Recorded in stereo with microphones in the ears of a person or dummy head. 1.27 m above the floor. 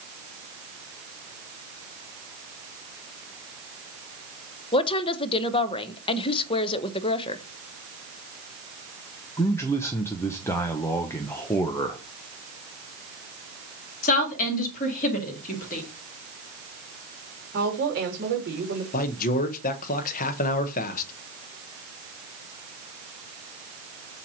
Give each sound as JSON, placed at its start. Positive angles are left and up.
{"t": 4.7, "sound": "a woman speaking", "side_deg": 35, "distance_m": 0.8}
{"t": 9.4, "sound": "a man speaking", "side_deg": 10, "distance_m": 0.6}
{"t": 14.0, "sound": "a woman speaking", "side_deg": 50, "distance_m": 2.0}
{"t": 17.5, "sound": "a woman speaking", "side_deg": -65, "distance_m": 2.5}
{"t": 18.9, "sound": "a man speaking", "side_deg": 50, "distance_m": 0.9}